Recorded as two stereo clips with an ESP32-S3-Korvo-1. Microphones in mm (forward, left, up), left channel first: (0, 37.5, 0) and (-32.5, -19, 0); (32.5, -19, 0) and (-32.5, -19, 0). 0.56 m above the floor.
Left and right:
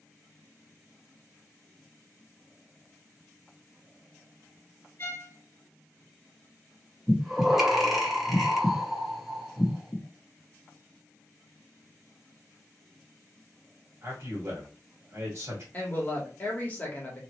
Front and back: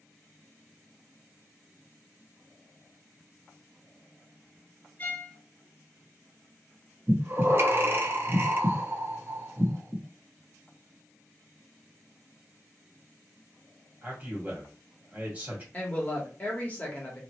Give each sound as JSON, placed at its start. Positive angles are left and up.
{"t": 5.0, "sound": "a violin", "azimuth_deg": 40, "distance_m": 1.2}
{"t": 7.1, "sound": "breathing", "azimuth_deg": 160, "distance_m": 0.7}
{"t": 14.0, "sound": "a man speaking", "azimuth_deg": -130, "distance_m": 1.2}
{"t": 15.7, "sound": "a woman speaking", "azimuth_deg": 40, "distance_m": 1.1}